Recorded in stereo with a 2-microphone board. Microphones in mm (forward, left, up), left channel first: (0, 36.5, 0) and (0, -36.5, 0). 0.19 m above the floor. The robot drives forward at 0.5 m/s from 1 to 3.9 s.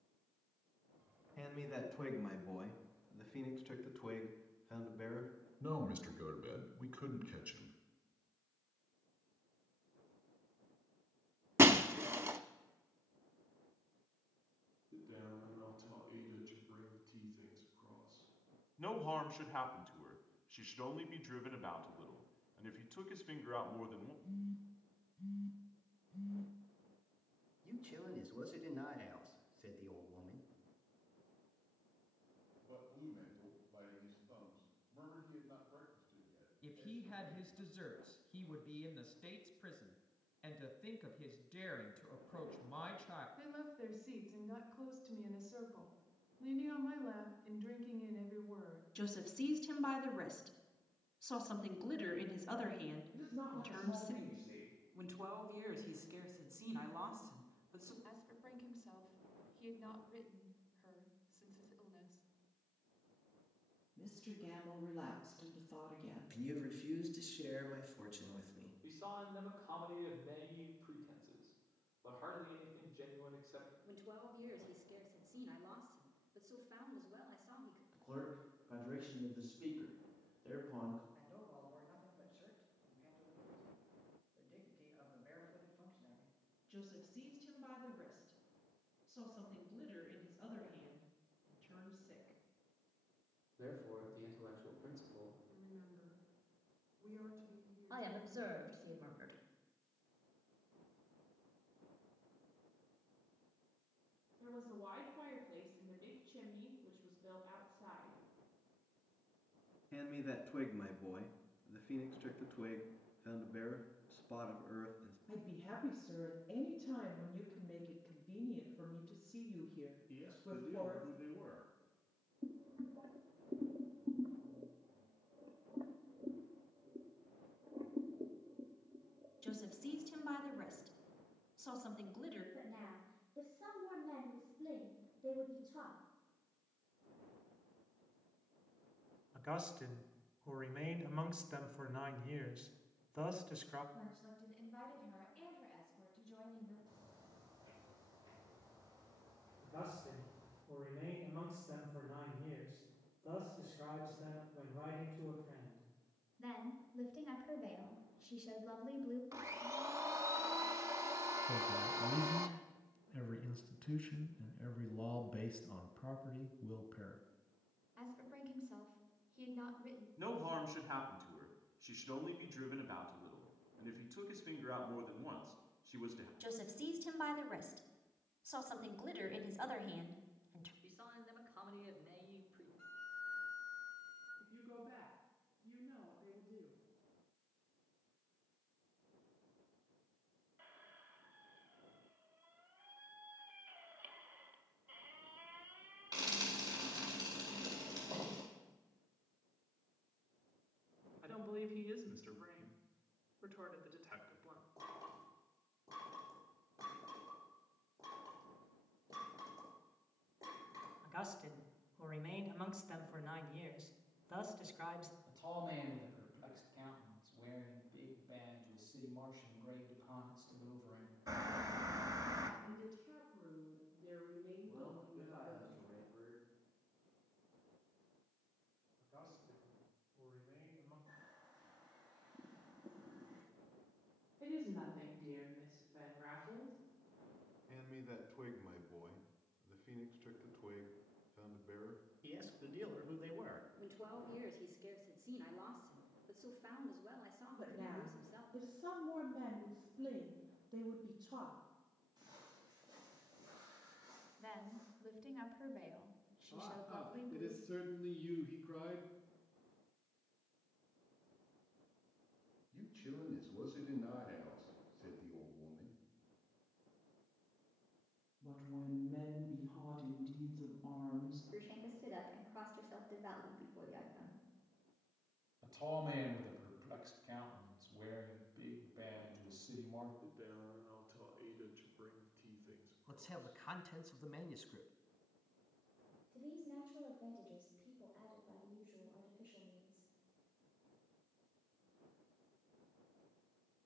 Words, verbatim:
Hand me that twig, my boy. The phoenix took the twig, found a bear. No, Mister Go-to-Bed, we couldn't catch him. Sit down and I'll tell Ada to bring the tea things across. No harm should happen to her. She should only be driven about a little. And if he took his finger out more than one... You chillin' is worse than night owls, said the old woman. But Blue Mantle, biting his thumbs, murmured he had not breakfasted yet. If he had his desserts, he would be in the state's prison. And to think of his daring to approach my child. They left their seats and got close to me in a circle, leaning on my lap and drinking in every word. Joseph seized him by the wrist, saw something glitter in his other hand, and turned sick. When twelve years he scarce had seen, I lost him. But so as for Frank himself, he had not written her since his illness. Mister Gamble relapsed into thought again. And you have refused to share my fortune with me. We saw in them a comedy of many pretenses, but hardly anything genuine except... When twelve years he scarce had seen, I lost him, but so found was well, I saw he could... The clerk, conjuration of the speaker, thereupon... And Dorwald wore nothing but shirt and pantaloons, the dignity of the barefooted functionary. Joseph seized him by the wrist, saw something glitter in his other hand, and turned sick. Therefore, the intellectual principle... Remember, we are to be here... I have observed, he murmured. There was a wide fireplace in the big chimney, which was built outside. Hand me that twig, my boy. The phoenix took the twig, found a bare spot of earth, and... I'd be happy, sir, at any time when you can make it convenient for me to see you here. He asked the dealer who they were. Joseph seized him by the wrist, saw something glitter. But now, if some more men would explain, they would be taught. Augustine, who remained amongst them for nine years, thus described... Much-Lipton invited her and her escort to join in the... Augustine, who remained amongst them for nine years, thus describes them when writing to a friend. Then, lifting up her veil, she showed lovely blue... For that reason, every institution and every law based on property will perish. As for Frank himself, he had not written... No harm should happen to her. She should only be driven about a little. And if he took his finger out more than once, she was to... Joseph seized him by the wrist, saw something glitter in his other hand, and... He saw in them a comedy of naive pre... If you go back, you know what they will do. I don't believe he is Mister Vrain, retorted the detective bluntly. Augustine, who remained amongst them for nine years, thus describes a tall man with a perplexed countenance, wearing a big badge with City Marshal engraved upon it, stood over him. In the tap room, there remained well, only goodbye, Mister Redbird. Augustine, who remained among... It is nothing, dear Miss Van Raffles. Hand me that twig, my boy. The phoenix took the twig, found a bearer. He asked the dealer who they were. When twelve years he scarce had seen, I lost him. But so found as well, I saw but now, lose himself. If some more men would explain, they would be taught. Then, lifting up her veil, she ah, showed lovely blue. It is certainly you, he cried. You chillin' is was it in night owls, said the old woman. But when men be hot in deeds of arms... Urshanga stood up and crossed herself devoutly before the icon. A tall man with a perplexed countenance, wearing a big badge with City Marshal. Sit down and I'll tell Ada to bring the tea things. Let's have the contents of the manuscript. To these natural advantages, people added by the usual artificial means.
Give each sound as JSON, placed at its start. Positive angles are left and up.
{"t": 1.4, "sound": "a man speaking", "side_deg": 5, "distance_m": 1.3}
{"t": 5.6, "sound": "a man speaking", "side_deg": -20, "distance_m": 1.2}
{"t": 11.6, "sound": "breaking glass", "side_deg": -35, "distance_m": 0.5}
{"t": 14.9, "sound": "a man speaking", "side_deg": -65, "distance_m": 4.0}
{"t": 18.8, "sound": "a man speaking", "side_deg": 15, "distance_m": 1.0}
{"t": 24.2, "sound": "a phone buzzing", "side_deg": 10, "distance_m": 1.9}
{"t": 27.6, "sound": "a man speaking", "side_deg": -15, "distance_m": 1.6}
{"t": 32.6, "sound": "a man speaking", "side_deg": -65, "distance_m": 4.0}
{"t": 36.6, "sound": "a woman speaking", "side_deg": 15, "distance_m": 1.1}
{"t": 43.4, "sound": "a woman speaking", "side_deg": -10, "distance_m": 1.1}
{"t": 49.0, "sound": "a woman speaking", "side_deg": 5, "distance_m": 1.5}
{"t": 53.1, "sound": "a woman speaking", "side_deg": -80, "distance_m": 6.0}
{"t": 54.9, "sound": "a man speaking", "side_deg": -40, "distance_m": 1.7}
{"t": 58.0, "sound": "a woman speaking", "side_deg": -5, "distance_m": 1.3}
{"t": 64.0, "sound": "a woman speaking", "side_deg": 15, "distance_m": 3.0}
{"t": 66.3, "sound": "a man speaking", "side_deg": 0, "distance_m": 2.5}
{"t": 68.8, "sound": "a man speaking", "side_deg": -50, "distance_m": 5.5}
{"t": 73.8, "sound": "a man speaking", "side_deg": -50, "distance_m": 2.0}
{"t": 77.9, "sound": "a man speaking", "side_deg": -15, "distance_m": 2.0}
{"t": 81.1, "sound": "a man speaking", "side_deg": -15, "distance_m": 3.0}
{"t": 86.7, "sound": "a woman speaking", "side_deg": -5, "distance_m": 3.5}
{"t": 93.6, "sound": "a man speaking", "side_deg": -50, "distance_m": 4.5}
{"t": 95.5, "sound": "a woman speaking", "side_deg": -40, "distance_m": 2.0}
{"t": 97.9, "sound": "a woman speaking", "side_deg": -55, "distance_m": 2.0}
{"t": 104.4, "sound": "a woman speaking", "side_deg": -75, "distance_m": 6.0}
{"t": 109.9, "sound": "a man speaking", "side_deg": 20, "distance_m": 1.5}
{"t": 115.3, "sound": "a woman speaking", "side_deg": 5, "distance_m": 3.5}
{"t": 120.1, "sound": "a man speaking", "side_deg": 15, "distance_m": 2.0}
{"t": 122.4, "sound": "boiling", "side_deg": -80, "distance_m": 0.9}
{"t": 129.4, "sound": "a woman speaking", "side_deg": 0, "distance_m": 1.8}
{"t": 132.5, "sound": "a woman speaking", "side_deg": -80, "distance_m": 6.5}
{"t": 139.3, "sound": "a man speaking", "side_deg": -15, "distance_m": 1.0}
{"t": 143.9, "sound": "a woman speaking", "side_deg": 5, "distance_m": 4.0}
{"t": 146.9, "sound": "footsteps", "side_deg": -70, "distance_m": 6.0}
{"t": 149.6, "sound": "a man speaking", "side_deg": -35, "distance_m": 5.0}
{"t": 156.4, "sound": "a woman speaking", "side_deg": -10, "distance_m": 2.0}
{"t": 159.3, "sound": "a blender", "side_deg": -45, "distance_m": 0.6}
{"t": 161.5, "sound": "a man speaking", "side_deg": 15, "distance_m": 1.1}
{"t": 168.0, "sound": "a woman speaking", "side_deg": -15, "distance_m": 2.0}
{"t": 170.2, "sound": "a man speaking", "side_deg": -50, "distance_m": 1.7}
{"t": 176.4, "sound": "a woman speaking", "side_deg": -25, "distance_m": 1.2}
{"t": 180.8, "sound": "a man speaking", "side_deg": -25, "distance_m": 1.7}
{"t": 182.8, "sound": "a violin", "side_deg": 10, "distance_m": 1.1}
{"t": 184.4, "sound": "a woman speaking", "side_deg": -55, "distance_m": 2.5}
{"t": 190.6, "sound": "a squeak", "side_deg": -30, "distance_m": 0.7}
{"t": 196.1, "sound": "frying", "side_deg": -60, "distance_m": 4.5}
{"t": 201.2, "sound": "a woman speaking", "side_deg": -25, "distance_m": 1.7}
{"t": 204.8, "sound": "knocking", "side_deg": -55, "distance_m": 3.0}
{"t": 211.0, "sound": "a man speaking", "side_deg": -10, "distance_m": 1.3}
{"t": 215.3, "sound": "a man speaking", "side_deg": -65, "distance_m": 4.0}
{"t": 221.3, "sound": "a bird", "side_deg": -60, "distance_m": 1.2}
{"t": 222.6, "sound": "a woman speaking", "side_deg": -75, "distance_m": 6.0}
{"t": 224.7, "sound": "a man speaking", "side_deg": -30, "distance_m": 3.5}
{"t": 229.0, "sound": "a man speaking", "side_deg": -55, "distance_m": 6.0}
{"t": 231.1, "sound": "a bird", "side_deg": -85, "distance_m": 3.5}
{"t": 234.4, "sound": "a woman speaking", "side_deg": -55, "distance_m": 5.5}
{"t": 237.7, "sound": "a man speaking", "side_deg": -20, "distance_m": 1.5}
{"t": 242.2, "sound": "a man speaking", "side_deg": -30, "distance_m": 1.5}
{"t": 243.8, "sound": "a man speaking", "side_deg": -40, "distance_m": 2.5}
{"t": 247.6, "sound": "a woman speaking", "side_deg": -75, "distance_m": 5.0}
{"t": 252.2, "sound": "footsteps", "side_deg": -75, "distance_m": 5.0}
{"t": 254.4, "sound": "a woman speaking", "side_deg": -10, "distance_m": 1.3}
{"t": 256.5, "sound": "a man speaking", "side_deg": 15, "distance_m": 1.8}
{"t": 262.7, "sound": "a man speaking", "side_deg": -10, "distance_m": 1.7}
{"t": 268.4, "sound": "a woman speaking", "side_deg": 0, "distance_m": 3.0}
{"t": 271.5, "sound": "a woman speaking", "side_deg": -40, "distance_m": 4.0}
{"t": 275.6, "sound": "a man speaking", "side_deg": -60, "distance_m": 3.0}
{"t": 280.2, "sound": "a man speaking", "side_deg": -35, "distance_m": 1.9}
{"t": 283.1, "sound": "a man speaking", "side_deg": 10, "distance_m": 1.0}
{"t": 286.3, "sound": "a woman speaking", "side_deg": -20, "distance_m": 2.5}